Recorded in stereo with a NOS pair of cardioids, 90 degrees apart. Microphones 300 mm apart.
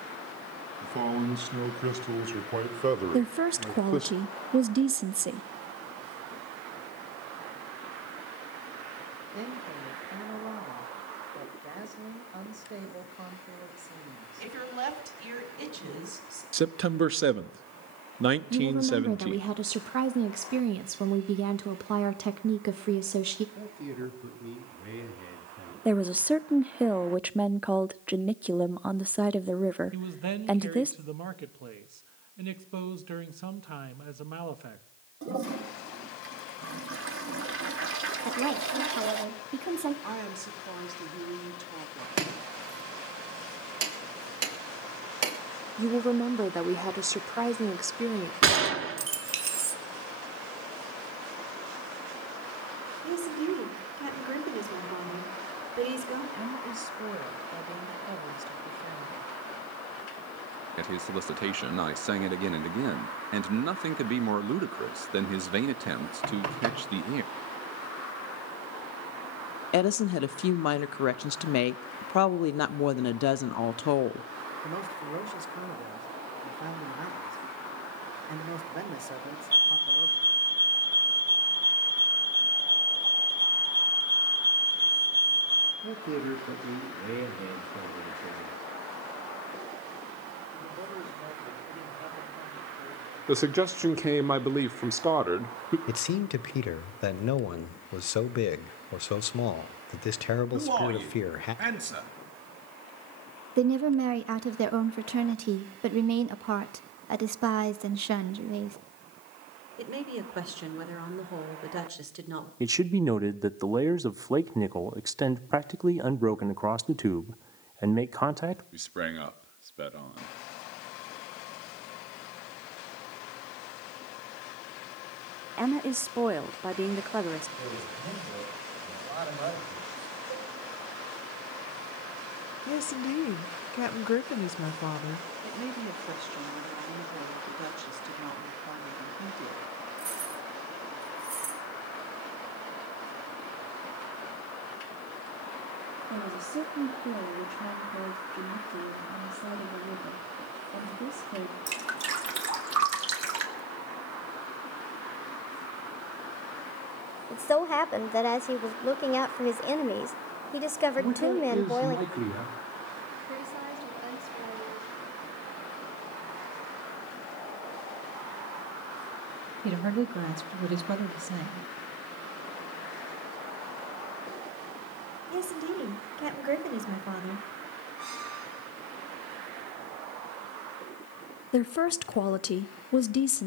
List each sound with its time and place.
0.8 s a man speaking: 35° right, 2.5 m; by 4.1 s 10° left, 0.5 m
3.1 s a woman speaking: 45° right, 0.8 m
9.3 s a woman speaking: 40° right, 2 m
14.4 s a woman speaking: 45° right, 4.5 m
16.5 s a man speaking: 45° right, 0.7 m
18.5 s a woman speaking: 65° right, 1.0 m
23.6 s a man speaking: 40° right, 3 m
25.9 s a woman speaking: 5° right, 0.5 m
29.9 s a man speaking: 65° right, 1.2 m
35.2 s a toilet flushing: 45° right, 1.7 m
38.2 s a woman speaking: 65° right, 2 m
40.0 s a woman speaking: 65° right, 2.5 m
42.2 s chopping: 55° right, 3 m
45.8 s a woman speaking: 10° right, 0.8 m
48.4 s a gunshot: 45° right, 1.3 m
53.0 s a woman speaking: 55° right, 4 m
56.3 s a woman speaking: 40° right, 2.5 m
60.8 s a man speaking: 55° right, 0.6 m
66.2 s knocking: 50° right, 4 m
69.7 s a woman speaking: 65° left, 0.5 m
74.6 s a man speaking: 40° right, 1.6 m
79.5 s a fire alarm: 30° right, 1.7 m
85.8 s a man speaking: 70° right, 1.9 m
90.5 s a man speaking: 60° right, 3.5 m
93.3 s a man speaking: 10° right, 0.7 m
95.9 s a man speaking: 65° left, 0.8 m
100.5 s a man speaking: 40° right, 2.5 m
103.6 s a woman speaking: 60° right, 1.0 m
109.8 s a woman speaking: 45° right, 2.5 m
112.6 s a man speaking: 10° right, 0.5 m
118.7 s a man speaking: 40° right, 0.9 m
125.6 s a woman speaking: 10° right, 0.7 m
127.6 s a man speaking: 50° right, 4.5 m
130.3 s a cowbell: 70° right, 4 m
132.7 s a woman speaking: 60° left, 0.7 m
135.4 s a woman speaking: 65° right, 2 m
140.0 s keys jangling: 50° right, 2 m
146.1 s a woman speaking: 55° right, 1.8 m
151.7 s dripping: 65° right, 3 m
157.3 s a woman speaking: 10° left, 0.8 m
161.0 s a man speaking: 40° right, 1.3 m
163.3 s a woman speaking: 50° right, 3.5 m
169.6 s a woman speaking: 55° right, 1.3 m
175.3 s a woman speaking: 40° right, 2.5 m
178.0 s a squeak: 65° right, 4 m
181.5 s a woman speaking: 50° left, 0.7 m